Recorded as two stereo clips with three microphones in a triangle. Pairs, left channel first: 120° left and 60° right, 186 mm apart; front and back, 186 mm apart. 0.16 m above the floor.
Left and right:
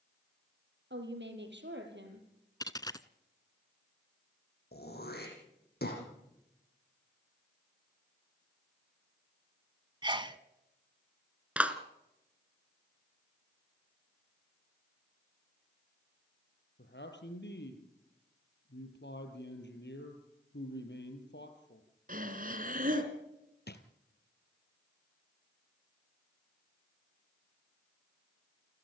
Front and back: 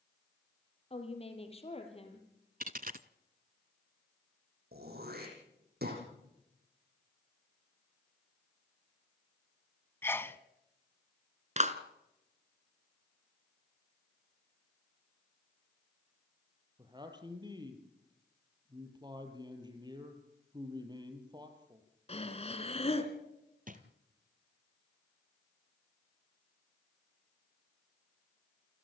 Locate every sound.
0.9 s a woman speaking: 55° right, 4 m
2.6 s a dropped coin: straight behind, 0.7 m
4.7 s throat clearing: 150° left, 5 m
10.0 s a sneeze: 60° right, 1.1 m
11.6 s a clap: 140° right, 1.6 m
16.8 s a man speaking: 115° left, 4 m
22.1 s breathing: 45° right, 2.5 m
23.7 s a drawer: 140° left, 1.6 m